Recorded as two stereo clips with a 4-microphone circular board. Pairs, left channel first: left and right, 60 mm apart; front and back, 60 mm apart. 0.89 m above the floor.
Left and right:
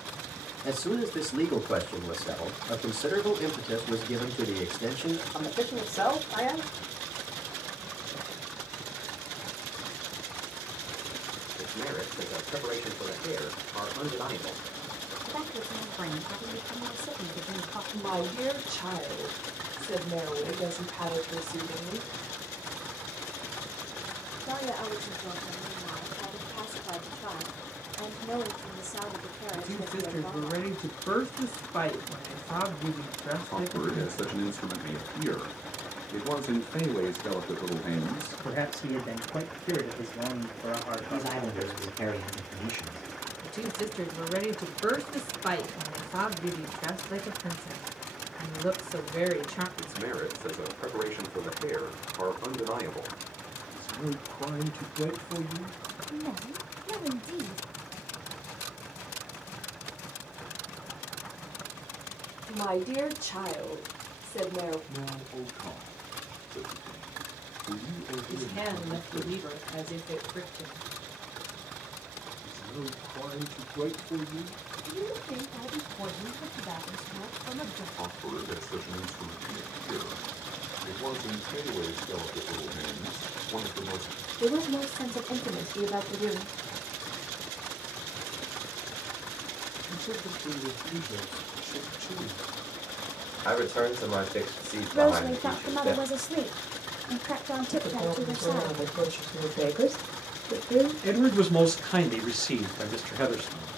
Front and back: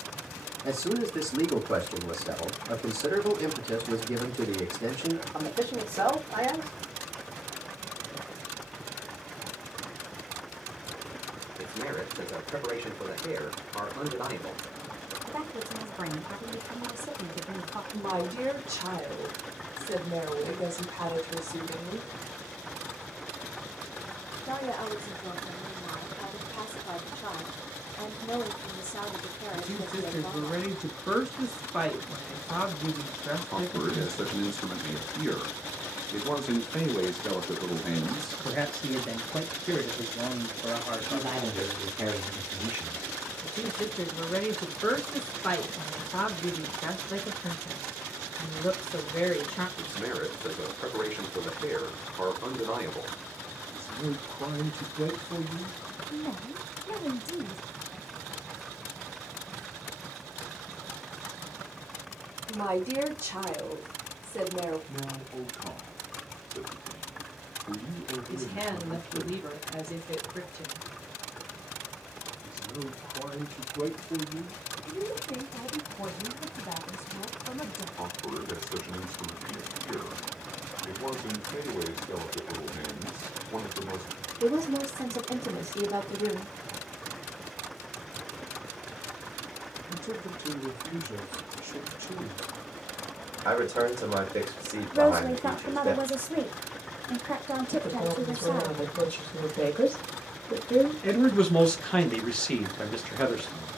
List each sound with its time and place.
0.6 s a man speaking: 175° right, 1.5 m
5.3 s a man speaking: 135° left, 1.2 m
11.6 s a man speaking: 125° right, 0.8 m
15.3 s a woman speaking: 145° right, 0.8 m
17.9 s a woman speaking: 170° right, 1.4 m
24.4 s a woman speaking: 65° left, 0.6 m
29.5 s a woman speaking: 110° left, 0.6 m
33.5 s a man speaking: 85° left, 0.5 m
38.4 s a man speaking: 80° left, 0.6 m
41.1 s a man speaking: 130° left, 1.6 m
43.4 s a woman speaking: 20° left, 0.6 m
49.8 s a man speaking: 120° right, 0.7 m
53.7 s a man speaking: 150° left, 0.7 m
56.1 s a woman speaking: 25° right, 0.6 m
62.5 s a woman speaking: 135° left, 1.3 m
64.9 s a man speaking: 80° left, 0.7 m
68.3 s a woman speaking: 145° left, 1.1 m
72.4 s a man speaking: 115° right, 0.6 m
74.8 s a woman speaking: 20° left, 0.7 m
78.0 s a man speaking: 120° left, 1.5 m
84.4 s a woman speaking: 155° left, 1.1 m
89.8 s a man speaking: 170° right, 1.1 m
93.5 s a man speaking: 165° left, 1.3 m
94.9 s a woman speaking: 165° right, 0.6 m
97.7 s a woman speaking: 25° left, 0.9 m
101.0 s a man speaking: 40° left, 0.6 m